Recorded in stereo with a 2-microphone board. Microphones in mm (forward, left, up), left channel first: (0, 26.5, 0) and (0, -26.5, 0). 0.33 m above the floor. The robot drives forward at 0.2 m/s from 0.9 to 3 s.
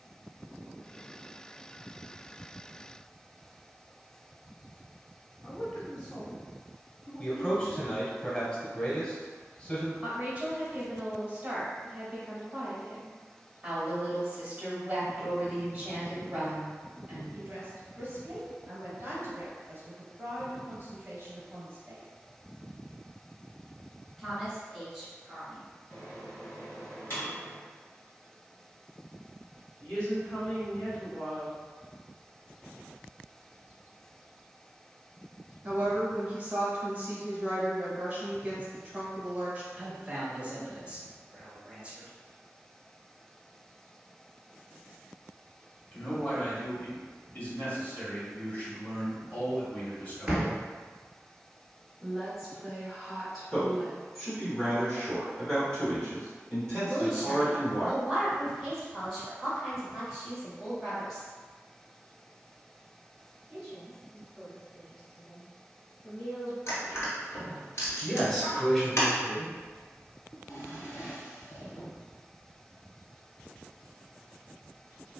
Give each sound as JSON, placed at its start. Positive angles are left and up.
{"t": 5.4, "sound": "a man speaking", "side_deg": 25, "distance_m": 1.1}
{"t": 7.2, "sound": "a man speaking", "side_deg": 30, "distance_m": 1.1}
{"t": 10.0, "sound": "a woman speaking", "side_deg": -30, "distance_m": 1.0}
{"t": 13.6, "sound": "a woman speaking", "side_deg": -25, "distance_m": 1.2}
{"t": 17.3, "sound": "a woman speaking", "side_deg": -45, "distance_m": 1.5}
{"t": 24.2, "sound": "a woman speaking", "side_deg": 10, "distance_m": 1.5}
{"t": 25.9, "sound": "a microwave", "side_deg": 45, "distance_m": 1.5}
{"t": 29.8, "sound": "a woman speaking", "side_deg": 35, "distance_m": 1.3}
{"t": 35.6, "sound": "a woman speaking", "side_deg": -30, "distance_m": 0.9}
{"t": 39.8, "sound": "a man speaking", "side_deg": -20, "distance_m": 0.9}
{"t": 45.9, "sound": "a man speaking", "side_deg": 30, "distance_m": 1.1}
{"t": 50.3, "sound": "a thud", "side_deg": -10, "distance_m": 1.5}
{"t": 52.0, "sound": "a woman speaking", "side_deg": 0, "distance_m": 1.7}
{"t": 53.5, "sound": "a man speaking", "side_deg": 15, "distance_m": 1.6}
{"t": 56.9, "sound": "a woman speaking", "side_deg": 0, "distance_m": 1.5}
{"t": 63.5, "sound": "a woman speaking", "side_deg": 10, "distance_m": 1.7}
{"t": 66.7, "sound": "crushing", "side_deg": 55, "distance_m": 1.1}
{"t": 68.0, "sound": "a man speaking", "side_deg": 10, "distance_m": 0.9}
{"t": 70.3, "sound": "a drawer", "side_deg": 65, "distance_m": 0.9}